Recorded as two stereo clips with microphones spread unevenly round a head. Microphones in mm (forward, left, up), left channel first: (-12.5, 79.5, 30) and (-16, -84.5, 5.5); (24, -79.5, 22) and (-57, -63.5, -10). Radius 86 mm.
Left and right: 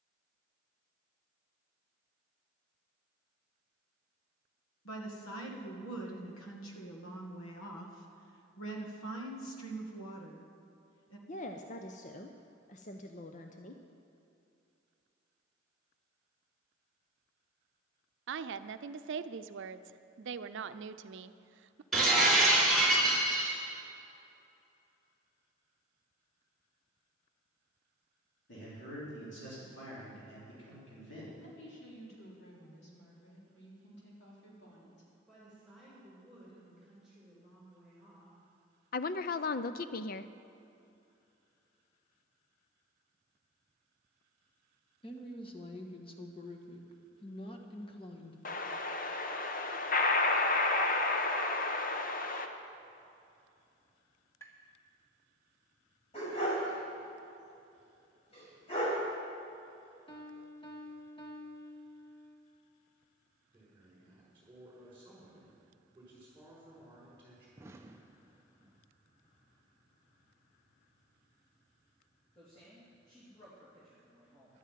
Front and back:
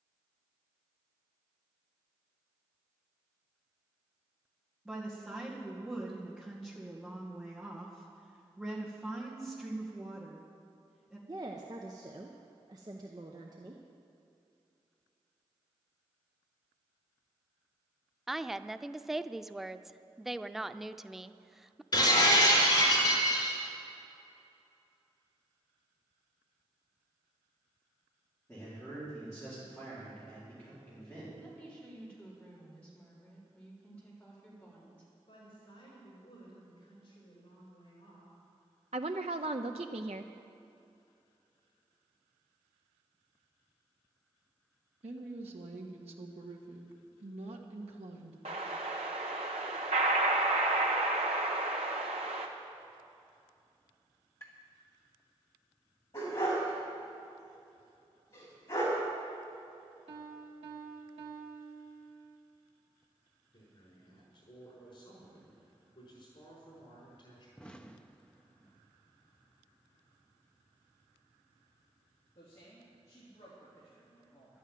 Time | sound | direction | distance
4.8 | a woman speaking | 85° left | 2 m
11.3 | a woman speaking | 100° left | 0.7 m
18.3 | a woman speaking | 105° right | 0.6 m
21.9 | breaking glass | 5° left | 4 m
28.5 | a man speaking | 65° left | 5 m
31.4 | a woman speaking | 60° left | 4 m
35.2 | a woman speaking | straight ahead | 4.5 m
38.9 | a woman speaking | 115° left | 0.5 m
45.0 | a woman speaking | 145° left | 1.5 m
48.5 | an explosion | 115° left | 0.9 m
54.4 | tapping | 25° left | 1.6 m
56.1 | a dog barking | 35° left | 4.5 m
60.1 | a piano | 140° left | 1.9 m
63.5 | a man speaking | 10° right | 5 m
67.6 | an explosion | 10° right | 0.6 m
72.3 | a man speaking | 20° left | 3 m